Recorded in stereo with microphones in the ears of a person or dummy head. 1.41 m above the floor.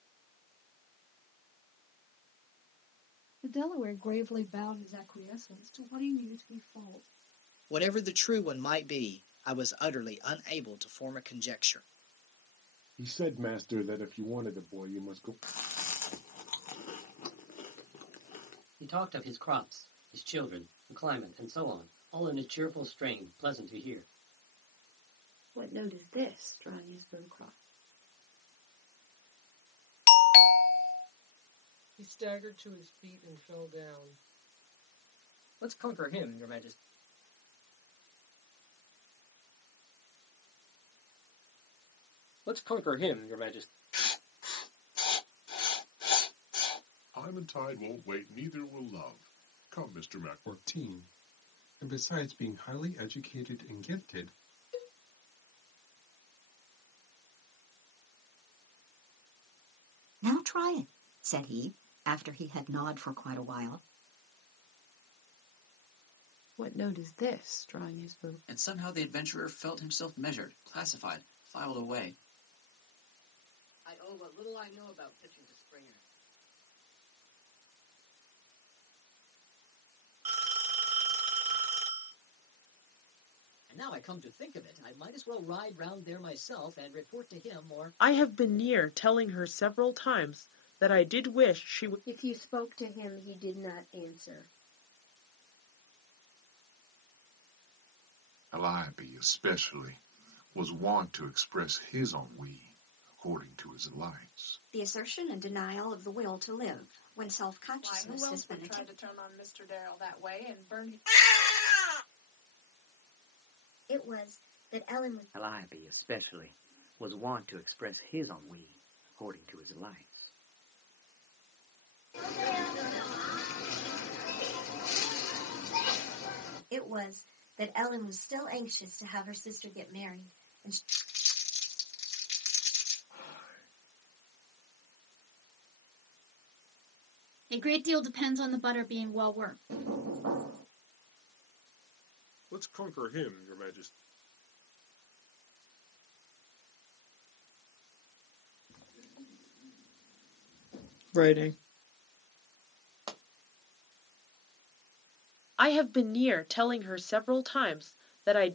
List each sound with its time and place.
3.4 s a woman speaking: centre (ahead or behind), 0.7 m; by 7.1 s 70° left (ahead or behind), 2.5 m
7.7 s a man speaking: 35° left (ahead or behind), 0.6 m
13.0 s a man speaking: 25° right (ahead or behind), 0.6 m
15.4 s chewing: 40° left (ahead or behind), 0.6 m
18.8 s a man speaking: 60° right (ahead or behind), 1.3 m
25.6 s a woman speaking: 55° right (ahead or behind), 1.3 m
30.1 s a doorbell: 45° left (ahead or behind), 0.6 m
32.0 s a woman speaking: 35° right (ahead or behind), 1.2 m
35.6 s a man speaking: 80° left, 1.4 m
42.5 s a man speaking: 25° left (ahead or behind), 0.9 m
43.9 s writing: 60° left (ahead or behind), 1.6 m
47.1 s a man speaking: 70° left (ahead or behind), 1.1 m
50.5 s a man speaking: 70° left (ahead or behind), 2.5 m
54.7 s a cowbell: 35° left (ahead or behind), 1.5 m
60.2 s a woman speaking: 75° right (ahead or behind), 0.6 m
66.6 s a woman speaking: 60° left (ahead or behind), 0.7 m
68.5 s a man speaking: 80° left, 2 m
73.8 s a man speaking: 65° left (ahead or behind), 2.5 m
80.2 s a phone ringing: 40° right (ahead or behind), 0.8 m
83.7 s a man speaking: 75° left (ahead or behind), 1.3 m
88.0 s a woman speaking: 60° left (ahead or behind), 0.6 m
92.1 s a woman speaking: 20° left (ahead or behind), 0.9 m
98.5 s a man speaking: 80° right, 1.1 m
104.7 s a woman speaking: 60° left (ahead or behind), 1.9 m
107.8 s a woman speaking: 65° left (ahead or behind), 3 m
111.1 s a baby crying: 75° left (ahead or behind), 2 m
113.9 s a woman speaking: 70° left (ahead or behind), 2.5 m
115.3 s a man speaking: 10° right (ahead or behind), 0.5 m
122.1 s a sneeze: 70° left (ahead or behind), 1.6 m
126.7 s a woman speaking: 45° right (ahead or behind), 1.5 m
130.9 s crumpling: 65° left (ahead or behind), 2.5 m
133.1 s whispering: 55° left (ahead or behind), 1.0 m
137.5 s a woman speaking: 50° right (ahead or behind), 0.7 m
139.7 s knocking: 80° right, 0.9 m
142.5 s a man speaking: 70° left (ahead or behind), 0.9 m
148.7 s writing: 65° left (ahead or behind), 0.8 m
153.1 s a pop: 25° right (ahead or behind), 0.6 m
155.6 s a woman speaking: centre (ahead or behind), 0.7 m